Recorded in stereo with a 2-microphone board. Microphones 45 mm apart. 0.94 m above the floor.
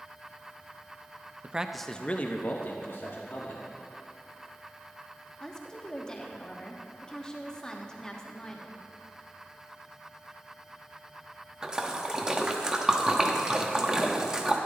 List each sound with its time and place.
1.4 s a man speaking: 30° right (ahead or behind), 0.6 m; by 3.6 s 65° left (ahead or behind), 2 m
5.4 s a woman speaking: 15° left (ahead or behind), 1.4 m
11.6 s a splash: 15° right (ahead or behind), 1.0 m